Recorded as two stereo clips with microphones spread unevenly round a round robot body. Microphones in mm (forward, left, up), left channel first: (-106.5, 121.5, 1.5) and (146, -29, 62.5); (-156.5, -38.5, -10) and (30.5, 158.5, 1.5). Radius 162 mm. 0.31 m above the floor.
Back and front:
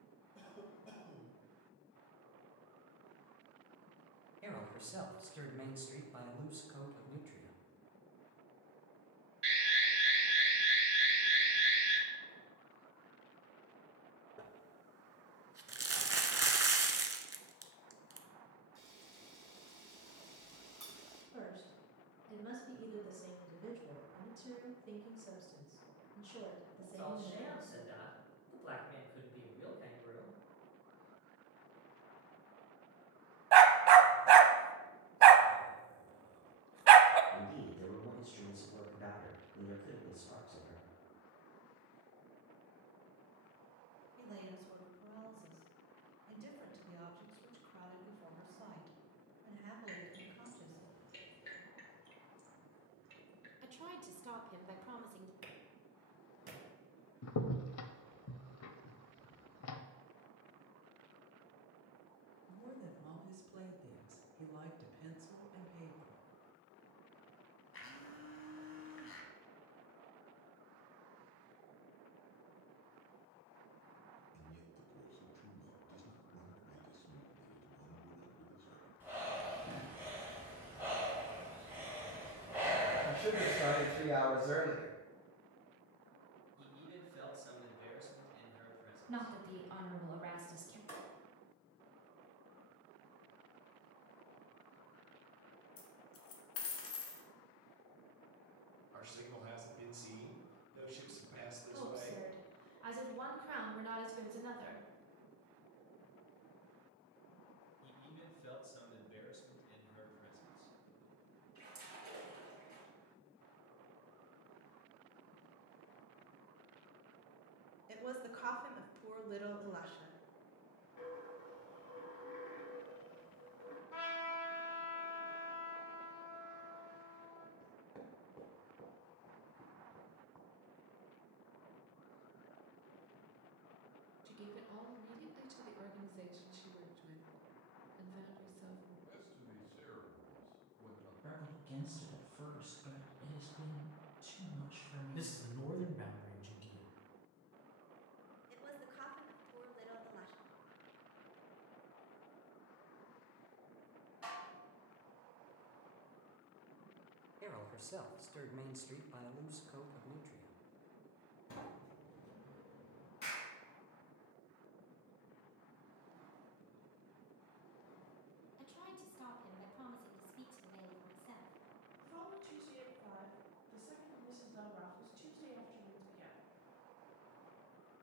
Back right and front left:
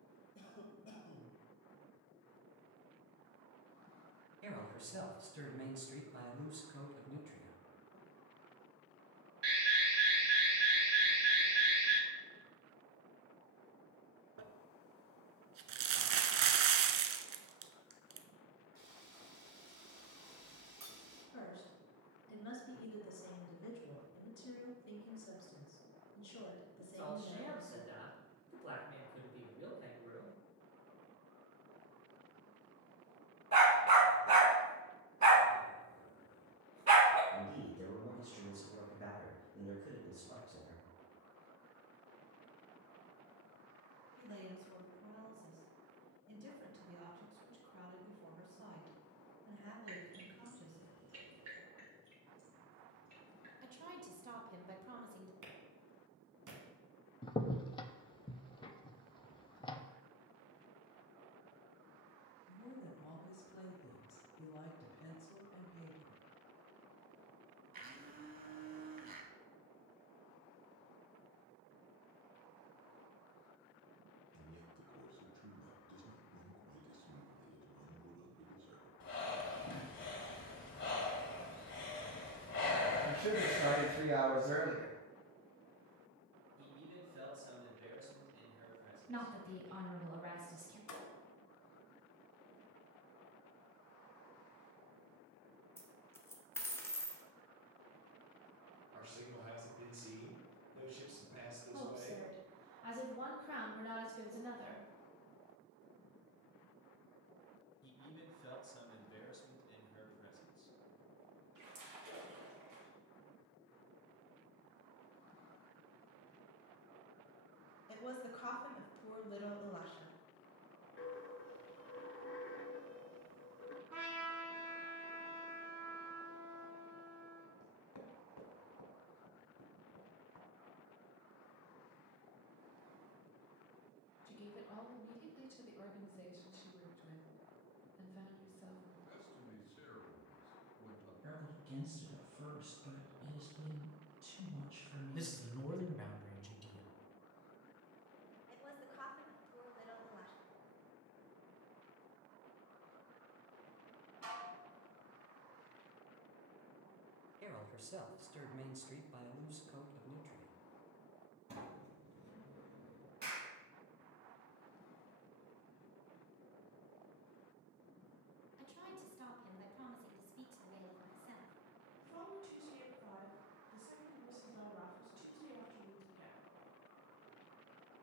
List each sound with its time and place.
0.3 s a cough: 135° right, 1.5 m
4.4 s a man speaking: 60° left, 2 m
9.4 s an alarm: 15° left, 3 m
14.4 s crumpling: 50° left, 0.7 m
18.8 s a camera shutter: 70° left, 3.5 m
21.3 s a woman speaking: 100° right, 1.9 m
26.8 s a man speaking: 110° left, 3 m
33.5 s a dog barking: 25° right, 0.7 m
37.3 s a man speaking: 100° left, 3 m
44.2 s a woman speaking: 30° left, 2.5 m
49.9 s dripping: 70° left, 3.5 m
51.8 s dripping: 15° right, 2 m
53.6 s a woman speaking: 35° left, 0.9 m
55.4 s a clap: 20° left, 2 m
57.2 s a crack: 155° left, 0.5 m
62.5 s a woman speaking: 55° right, 1.3 m
67.7 s a blender: 105° left, 1.1 m
74.3 s a man speaking: 85° left, 3 m
79.0 s breathing: 125° right, 1.2 m
83.0 s a man speaking: 70° left, 2 m
86.6 s a man speaking: 10° left, 3 m
89.1 s a woman speaking: 15° right, 2.5 m
90.9 s a thud: 130° right, 1.6 m
95.8 s a dropped coin: 145° left, 1.5 m
98.9 s a man speaking: 5° left, 3 m
101.7 s a woman speaking: 15° right, 1.4 m
107.8 s a man speaking: 155° left, 2.5 m
111.5 s a splash: 35° left, 3 m
117.9 s a woman speaking: 85° right, 0.9 m
121.0 s a dropped coin: straight behind, 1.3 m
123.9 s a trumpet: 130° left, 2 m
127.6 s knocking: 125° right, 1.7 m
134.2 s a woman speaking: 65° right, 1.2 m
139.1 s a man speaking: 145° right, 1.9 m
141.2 s a woman speaking: 75° left, 2 m
145.1 s a man speaking: 140° left, 2.5 m
148.5 s a woman speaking: 55° right, 0.9 m
154.2 s dishes clattering: 60° left, 1.9 m
157.4 s a man speaking: 65° left, 0.9 m
161.5 s a sliding door: 110° left, 2 m
163.2 s a clap: 100° left, 3.5 m
168.6 s a woman speaking: 85° left, 2 m
172.0 s a woman speaking: 30° left, 2.5 m